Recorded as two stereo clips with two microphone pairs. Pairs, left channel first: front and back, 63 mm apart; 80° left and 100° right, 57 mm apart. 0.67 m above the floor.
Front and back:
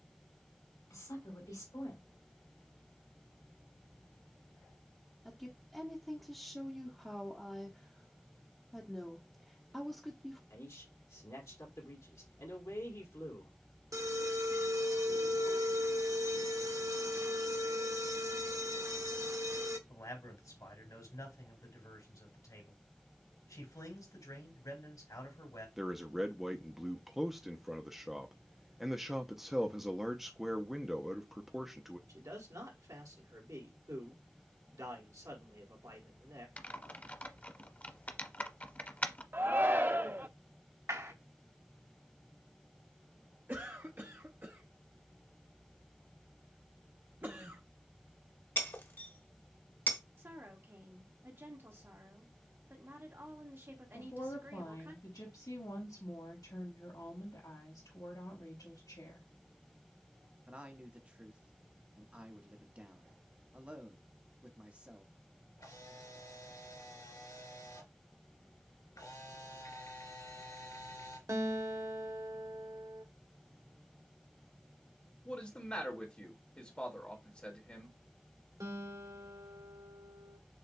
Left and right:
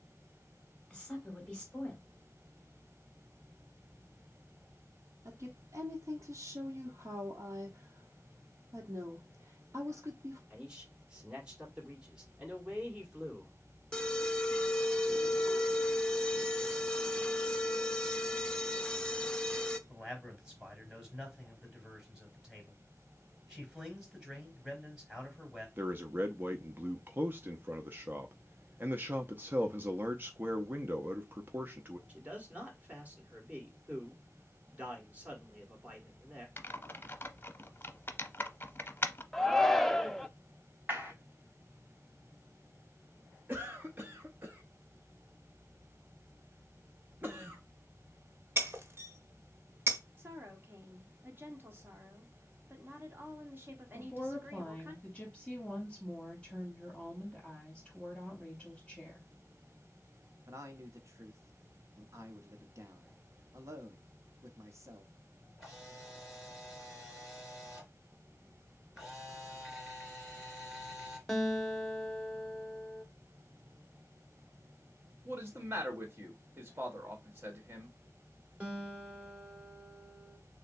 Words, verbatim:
The supper would be spoiled. I'd give anything to show you how I... But no, I was good before. And he snatched up the breeches, and away he flew. The labyrinth spider knows nothing of the diversions of the table. She flings the drained remnants out of her web. There is a red, white, and blue post in front of the shop, and the shop itself has a large square window out of proportion to it. She does not fasten her bee, who, dying suddenly of a bite in the neck, sorrow came, a gentle sorrow, but not at all in the shape of any Before disagreeable replying, kind. The gypsy once more turned her almond eyes toward Aunt Rachel's chair. But I knew the truth, and I would live it down, alone with myself. What is the matter with you? His father often said to him.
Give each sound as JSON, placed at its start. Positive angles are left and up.
{"t": 0.9, "sound": "a woman speaking", "azimuth_deg": 0, "distance_m": 3.5}
{"t": 5.2, "sound": "a woman speaking", "azimuth_deg": -85, "distance_m": 1.1}
{"t": 10.5, "sound": "a man speaking", "azimuth_deg": -25, "distance_m": 2.0}
{"t": 13.9, "sound": "an alarm", "azimuth_deg": 155, "distance_m": 0.6}
{"t": 19.9, "sound": "a man speaking", "azimuth_deg": -15, "distance_m": 3.5}
{"t": 25.8, "sound": "a man speaking", "azimuth_deg": -95, "distance_m": 0.6}
{"t": 32.1, "sound": "a man speaking", "azimuth_deg": -165, "distance_m": 1.9}
{"t": 36.6, "sound": "typing on a keyboard", "azimuth_deg": 50, "distance_m": 0.6}
{"t": 39.3, "sound": "a shout", "azimuth_deg": 160, "distance_m": 0.5}
{"t": 40.9, "sound": "a clap", "azimuth_deg": -160, "distance_m": 2.5}
{"t": 43.5, "sound": "a cough", "azimuth_deg": -135, "distance_m": 0.7}
{"t": 48.6, "sound": "breaking glass", "azimuth_deg": -55, "distance_m": 1.0}
{"t": 50.2, "sound": "a woman speaking", "azimuth_deg": -140, "distance_m": 1.5}
{"t": 53.9, "sound": "a woman speaking", "azimuth_deg": 5, "distance_m": 3.5}
{"t": 60.5, "sound": "a man speaking", "azimuth_deg": -115, "distance_m": 1.0}
{"t": 65.6, "sound": "a camera shutter", "azimuth_deg": -15, "distance_m": 2.5}
{"t": 71.3, "sound": "a guitar", "azimuth_deg": 165, "distance_m": 1.1}
{"t": 75.2, "sound": "a man speaking", "azimuth_deg": -60, "distance_m": 1.6}
{"t": 78.6, "sound": "a guitar", "azimuth_deg": -170, "distance_m": 2.5}